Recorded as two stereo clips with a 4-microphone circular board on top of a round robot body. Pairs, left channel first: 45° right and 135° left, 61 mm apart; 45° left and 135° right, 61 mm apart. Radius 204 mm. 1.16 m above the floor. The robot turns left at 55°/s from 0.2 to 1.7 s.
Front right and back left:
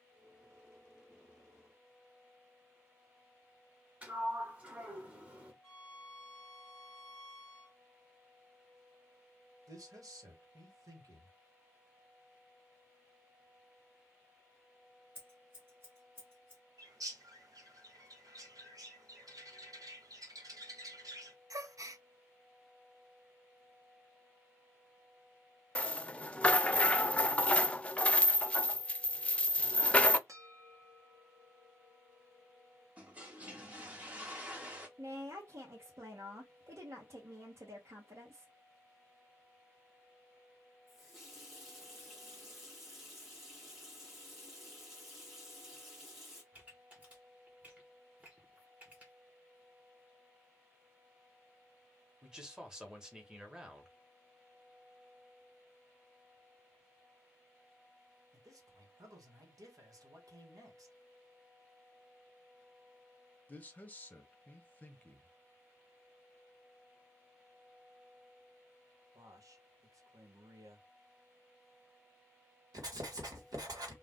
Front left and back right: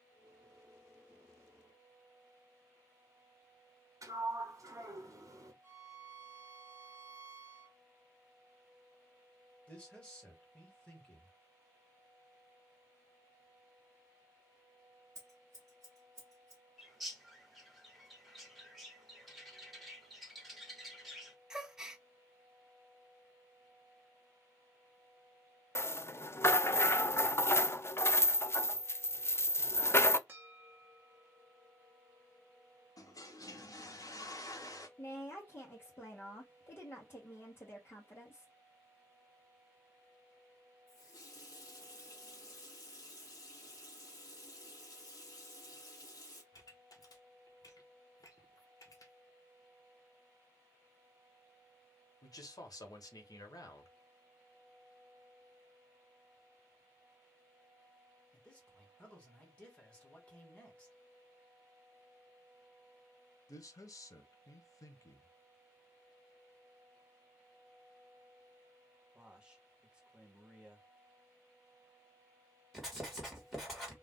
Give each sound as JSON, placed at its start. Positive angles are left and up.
{"t": 4.0, "sound": "a sliding door", "azimuth_deg": -160, "distance_m": 1.0}
{"t": 5.6, "sound": "a violin", "azimuth_deg": 25, "distance_m": 0.9}
{"t": 9.7, "sound": "a man speaking", "azimuth_deg": 120, "distance_m": 1.5}
{"t": 15.2, "sound": "scissors", "azimuth_deg": -165, "distance_m": 0.8}
{"t": 16.8, "sound": "a bird", "azimuth_deg": 135, "distance_m": 1.2}
{"t": 21.5, "sound": "a gasp", "azimuth_deg": 145, "distance_m": 0.7}
{"t": 25.8, "sound": "a rattle", "azimuth_deg": 20, "distance_m": 0.6}
{"t": 30.3, "sound": "a bell", "azimuth_deg": 165, "distance_m": 0.7}
{"t": 33.0, "sound": "a toilet flushing", "azimuth_deg": 65, "distance_m": 0.9}
{"t": 35.0, "sound": "a woman speaking", "azimuth_deg": 95, "distance_m": 0.9}
{"t": 40.9, "sound": "a running tap", "azimuth_deg": 50, "distance_m": 0.6}
{"t": 46.5, "sound": "a pop", "azimuth_deg": 65, "distance_m": 1.0}
{"t": 52.2, "sound": "a man speaking", "azimuth_deg": 55, "distance_m": 1.1}
{"t": 58.3, "sound": "a man speaking", "azimuth_deg": 115, "distance_m": 1.5}
{"t": 63.5, "sound": "a man speaking", "azimuth_deg": 20, "distance_m": 0.8}
{"t": 69.1, "sound": "a man speaking", "azimuth_deg": 150, "distance_m": 1.1}
{"t": 72.7, "sound": "writing", "azimuth_deg": 135, "distance_m": 1.2}